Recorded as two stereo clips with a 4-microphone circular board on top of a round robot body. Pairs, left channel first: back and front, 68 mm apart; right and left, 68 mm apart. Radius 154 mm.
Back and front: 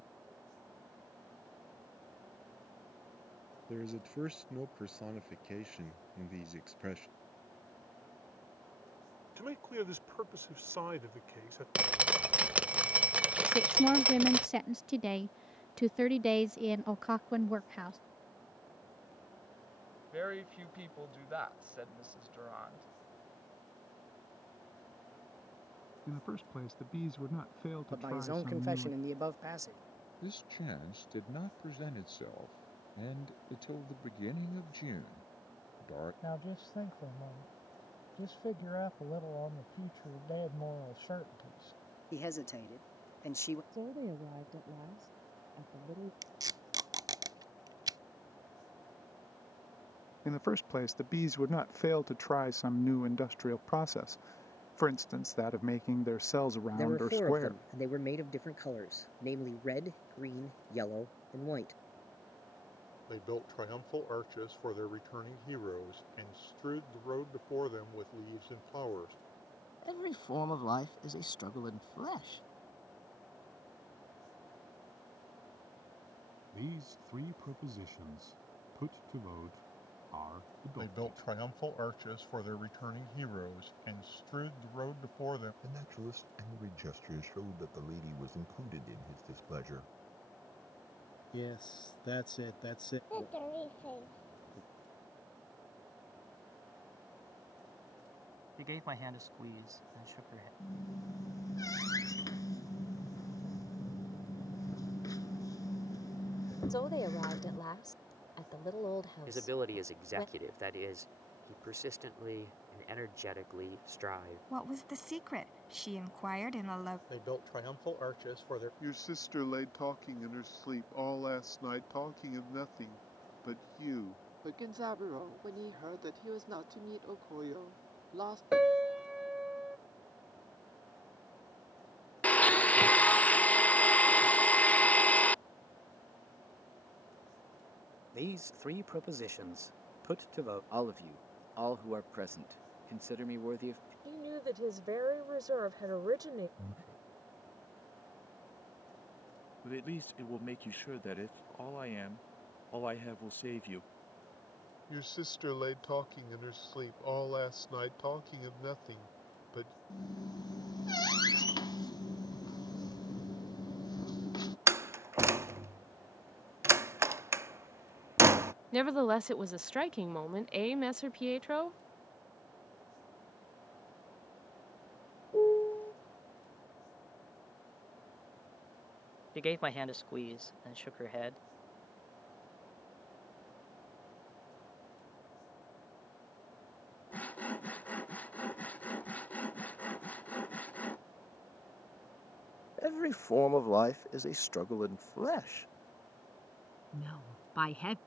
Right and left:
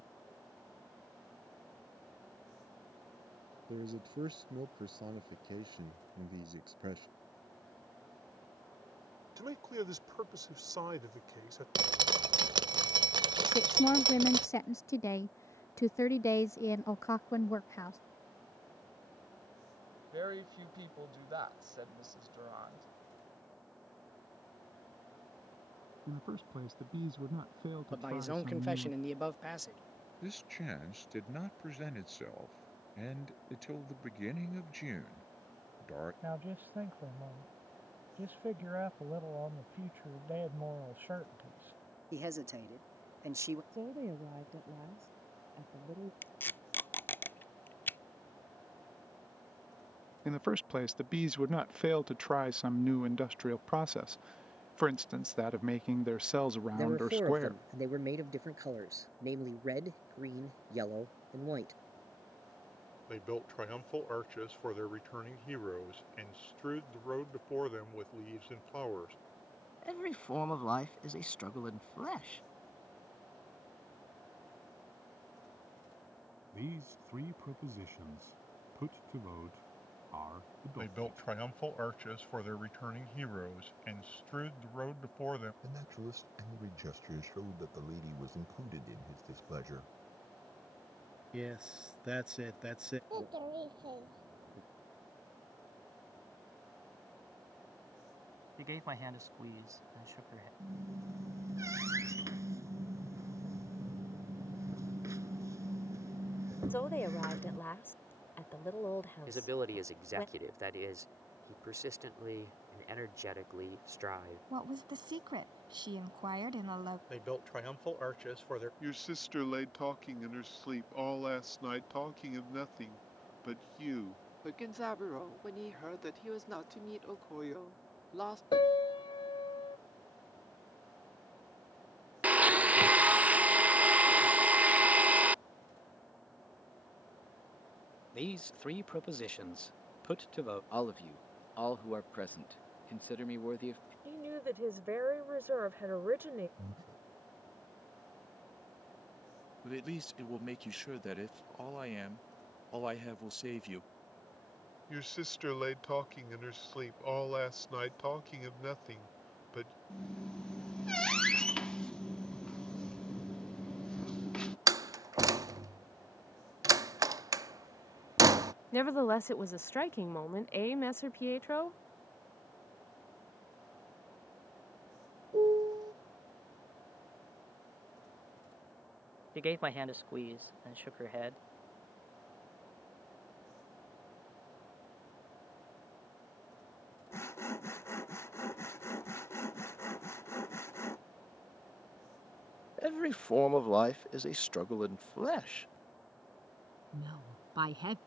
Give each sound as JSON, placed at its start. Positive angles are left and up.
{"t": 3.7, "sound": "a man speaking", "azimuth_deg": 80}
{"t": 9.4, "sound": "a man speaking", "azimuth_deg": 55}
{"t": 11.8, "sound": "dripping", "azimuth_deg": 75}
{"t": 13.5, "sound": "a woman speaking", "azimuth_deg": -80}
{"t": 20.1, "sound": "a woman speaking", "azimuth_deg": 75}
{"t": 26.1, "sound": "a man speaking", "azimuth_deg": 100}
{"t": 27.9, "sound": "a man speaking", "azimuth_deg": 0}
{"t": 30.2, "sound": "a man speaking", "azimuth_deg": 180}
{"t": 36.2, "sound": "a man speaking", "azimuth_deg": 155}
{"t": 42.1, "sound": "a man speaking", "azimuth_deg": 135}
{"t": 43.7, "sound": "a woman speaking", "azimuth_deg": 35}
{"t": 46.2, "sound": "tape being pulled", "azimuth_deg": -30}
{"t": 50.2, "sound": "a man speaking", "azimuth_deg": 165}
{"t": 56.8, "sound": "a man speaking", "azimuth_deg": 130}
{"t": 63.1, "sound": "a man speaking", "azimuth_deg": -165}
{"t": 69.8, "sound": "a man speaking", "azimuth_deg": -165}
{"t": 76.5, "sound": "a man speaking", "azimuth_deg": 35}
{"t": 80.8, "sound": "a man speaking", "azimuth_deg": -165}
{"t": 85.6, "sound": "a man speaking", "azimuth_deg": 45}
{"t": 91.3, "sound": "a man speaking", "azimuth_deg": 170}
{"t": 93.1, "sound": "a child speaking", "azimuth_deg": 110}
{"t": 98.6, "sound": "a man speaking", "azimuth_deg": 45}
{"t": 100.6, "sound": "a squeak", "azimuth_deg": 140}
{"t": 106.7, "sound": "a woman speaking", "azimuth_deg": -150}
{"t": 109.3, "sound": "a man speaking", "azimuth_deg": 45}
{"t": 114.5, "sound": "a woman speaking", "azimuth_deg": 85}
{"t": 117.1, "sound": "a man speaking", "azimuth_deg": -170}
{"t": 118.8, "sound": "a man speaking", "azimuth_deg": 180}
{"t": 124.4, "sound": "a woman speaking", "azimuth_deg": 0}
{"t": 128.5, "sound": "a piano", "azimuth_deg": -80}
{"t": 132.2, "sound": "a blender", "azimuth_deg": 135}
{"t": 138.1, "sound": "a man speaking", "azimuth_deg": -20}
{"t": 140.7, "sound": "a man speaking", "azimuth_deg": -35}
{"t": 144.1, "sound": "a woman speaking", "azimuth_deg": 30}
{"t": 146.6, "sound": "breathing", "azimuth_deg": 65}
{"t": 149.6, "sound": "a man speaking", "azimuth_deg": 165}
{"t": 154.9, "sound": "a man speaking", "azimuth_deg": -175}
{"t": 159.9, "sound": "a squeak", "azimuth_deg": -170}
{"t": 164.7, "sound": "a door slam", "azimuth_deg": 50}
{"t": 168.7, "sound": "a woman speaking", "azimuth_deg": -70}
{"t": 175.3, "sound": "a piano", "azimuth_deg": 115}
{"t": 179.3, "sound": "a man speaking", "azimuth_deg": 120}
{"t": 187.1, "sound": "sawing", "azimuth_deg": -120}
{"t": 192.8, "sound": "a man speaking", "azimuth_deg": -160}
{"t": 196.9, "sound": "a woman speaking", "azimuth_deg": 105}